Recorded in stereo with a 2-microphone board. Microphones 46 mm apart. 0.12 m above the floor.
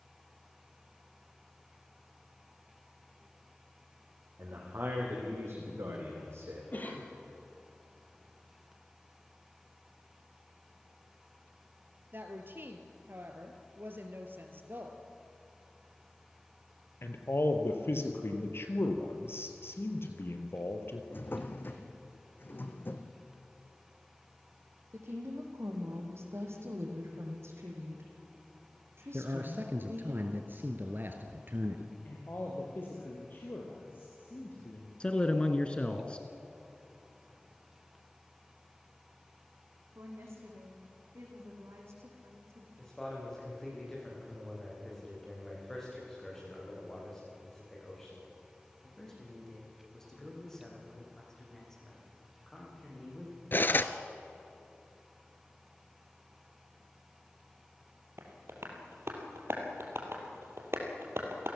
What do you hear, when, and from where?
4.4 s a man speaking: 55° right (ahead or behind), 6 m; by 6.6 s 75° right (ahead or behind), 7 m
6.7 s a cough: 40° left (ahead or behind), 3.5 m
12.1 s a woman speaking: 50° right (ahead or behind), 2.5 m
17.0 s a man speaking: 60° left (ahead or behind), 2.5 m
21.1 s a drawer: 50° left (ahead or behind), 1.9 m
24.9 s a woman speaking: 70° right (ahead or behind), 4.5 m
29.1 s a man speaking: 50° right (ahead or behind), 1.7 m
32.0 s a man speaking: 50° left (ahead or behind), 3 m
35.0 s a man speaking: 25° left (ahead or behind), 1.2 m
40.0 s a woman speaking: 75° right (ahead or behind), 6 m
42.8 s a man speaking: 10° left (ahead or behind), 9 m
48.8 s a man speaking: 10° left (ahead or behind), 7 m
53.5 s cutlery clinking: 50° left (ahead or behind), 0.9 m
58.2 s tapping: 65° right (ahead or behind), 3 m